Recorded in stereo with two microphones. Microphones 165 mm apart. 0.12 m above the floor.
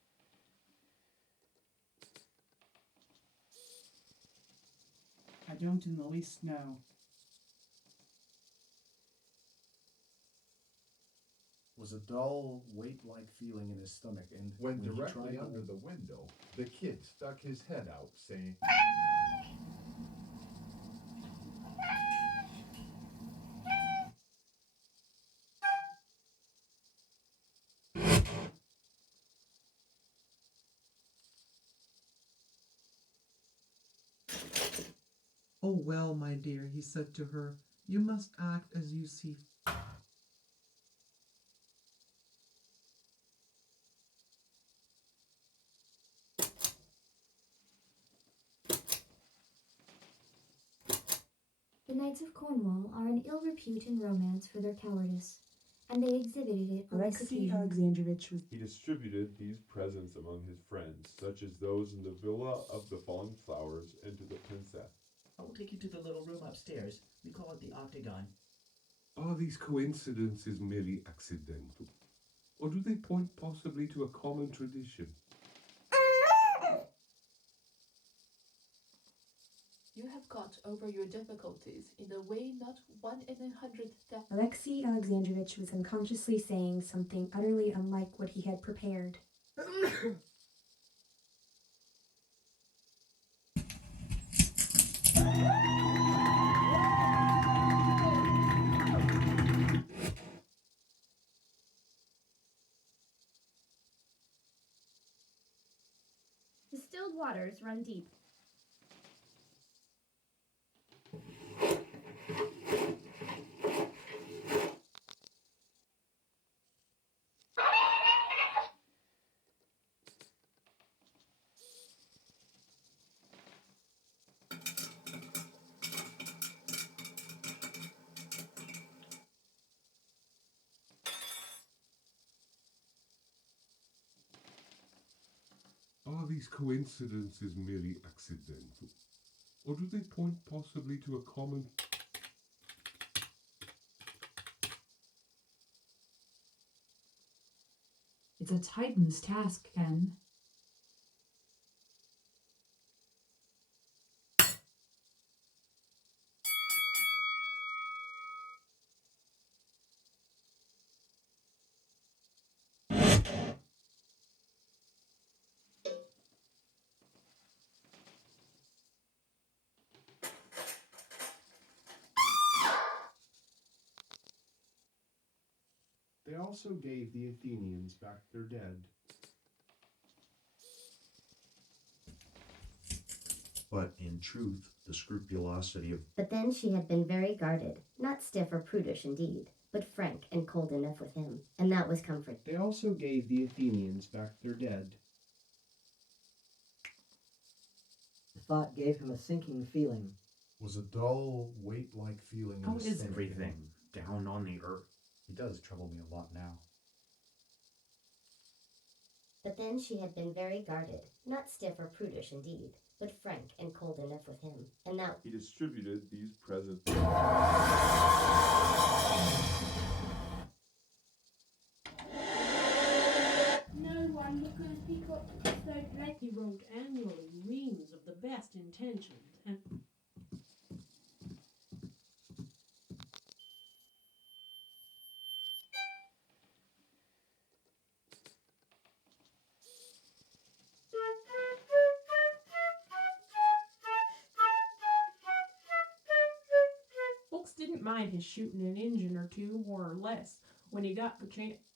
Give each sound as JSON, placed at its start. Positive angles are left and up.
{"t": 5.5, "sound": "a man speaking", "side_deg": -35, "distance_m": 1.9}
{"t": 11.8, "sound": "a man speaking", "side_deg": -30, "distance_m": 1.1}
{"t": 14.6, "sound": "a man speaking", "side_deg": -25, "distance_m": 1.4}
{"t": 18.6, "sound": "a cat meowing", "side_deg": -30, "distance_m": 0.7}
{"t": 25.6, "sound": "a flute", "side_deg": -20, "distance_m": 1.4}
{"t": 27.9, "sound": "a whoosh", "side_deg": -60, "distance_m": 1.1}
{"t": 34.3, "sound": "scissors", "side_deg": 5, "distance_m": 1.1}
{"t": 35.6, "sound": "a woman speaking", "side_deg": 15, "distance_m": 1.5}
{"t": 39.7, "sound": "a thud", "side_deg": -20, "distance_m": 1.2}
{"t": 46.4, "sound": "a camera shutter", "side_deg": -30, "distance_m": 0.7}
{"t": 51.9, "sound": "a woman speaking", "side_deg": 10, "distance_m": 1.5}
{"t": 56.9, "sound": "a woman speaking", "side_deg": 0, "distance_m": 1.4}
{"t": 58.5, "sound": "a man speaking", "side_deg": -20, "distance_m": 1.9}
{"t": 65.4, "sound": "a man speaking", "side_deg": 20, "distance_m": 1.7}
{"t": 69.2, "sound": "a man speaking", "side_deg": 10, "distance_m": 1.2}
{"t": 75.9, "sound": "a baby crying", "side_deg": -20, "distance_m": 0.5}
{"t": 80.0, "sound": "a woman speaking", "side_deg": -15, "distance_m": 1.9}
{"t": 84.3, "sound": "a woman speaking", "side_deg": 25, "distance_m": 1.1}
{"t": 89.6, "sound": "a sneeze", "side_deg": 5, "distance_m": 1.9}
{"t": 93.6, "sound": "tearing paper", "side_deg": 55, "distance_m": 1.2}
{"t": 95.2, "sound": "a clap", "side_deg": -5, "distance_m": 1.6}
{"t": 99.9, "sound": "a whoosh", "side_deg": -55, "distance_m": 0.5}
{"t": 106.7, "sound": "a woman speaking", "side_deg": 0, "distance_m": 1.2}
{"t": 111.1, "sound": "a drawer", "side_deg": -60, "distance_m": 1.1}
{"t": 117.6, "sound": "a scream", "side_deg": 30, "distance_m": 1.7}
{"t": 124.5, "sound": "a pop", "side_deg": -25, "distance_m": 1.7}
{"t": 131.1, "sound": "cutlery clinking", "side_deg": -20, "distance_m": 1.3}
{"t": 136.1, "sound": "a man speaking", "side_deg": 20, "distance_m": 1.3}
{"t": 141.8, "sound": "typing on a keyboard", "side_deg": -10, "distance_m": 0.5}
{"t": 148.4, "sound": "a woman speaking", "side_deg": -25, "distance_m": 1.2}
{"t": 154.4, "sound": "breaking glass", "side_deg": -50, "distance_m": 0.7}
{"t": 156.4, "sound": "a bell", "side_deg": -25, "distance_m": 1.6}
{"t": 162.9, "sound": "a whoosh", "side_deg": -50, "distance_m": 0.7}
{"t": 165.8, "sound": "a cowbell", "side_deg": -40, "distance_m": 0.8}
{"t": 170.2, "sound": "cutlery clinking", "side_deg": -15, "distance_m": 1.1}
{"t": 172.2, "sound": "a scream", "side_deg": 5, "distance_m": 1.9}
{"t": 176.2, "sound": "a man speaking", "side_deg": -20, "distance_m": 1.5}
{"t": 182.1, "sound": "tearing paper", "side_deg": -15, "distance_m": 1.4}
{"t": 183.7, "sound": "a man speaking", "side_deg": 30, "distance_m": 1.2}
{"t": 186.2, "sound": "a woman speaking", "side_deg": 10, "distance_m": 1.3}
{"t": 192.4, "sound": "a man speaking", "side_deg": -35, "distance_m": 1.9}
{"t": 196.8, "sound": "a finger snap", "side_deg": 15, "distance_m": 1.0}
{"t": 198.3, "sound": "a man speaking", "side_deg": -20, "distance_m": 1.3}
{"t": 200.6, "sound": "a man speaking", "side_deg": -20, "distance_m": 1.6}
{"t": 202.6, "sound": "a man speaking", "side_deg": -15, "distance_m": 1.1}
{"t": 205.3, "sound": "a man speaking", "side_deg": 20, "distance_m": 1.4}
{"t": 209.4, "sound": "a woman speaking", "side_deg": -35, "distance_m": 1.5}
{"t": 215.2, "sound": "a man speaking", "side_deg": -5, "distance_m": 1.2}
{"t": 216.9, "sound": "a sliding door", "side_deg": 0, "distance_m": 1.2}
{"t": 221.8, "sound": "a hair dryer", "side_deg": 40, "distance_m": 1.3}
{"t": 223.7, "sound": "a child speaking", "side_deg": -30, "distance_m": 1.1}
{"t": 226.2, "sound": "a woman speaking", "side_deg": 15, "distance_m": 1.7}
{"t": 229.7, "sound": "tapping", "side_deg": -15, "distance_m": 1.6}
{"t": 233.4, "sound": "an explosion", "side_deg": 20, "distance_m": 1.8}
{"t": 235.7, "sound": "a violin", "side_deg": 15, "distance_m": 1.6}
{"t": 240.9, "sound": "a flute", "side_deg": 5, "distance_m": 1.1}
{"t": 247.3, "sound": "a woman speaking", "side_deg": -20, "distance_m": 1.9}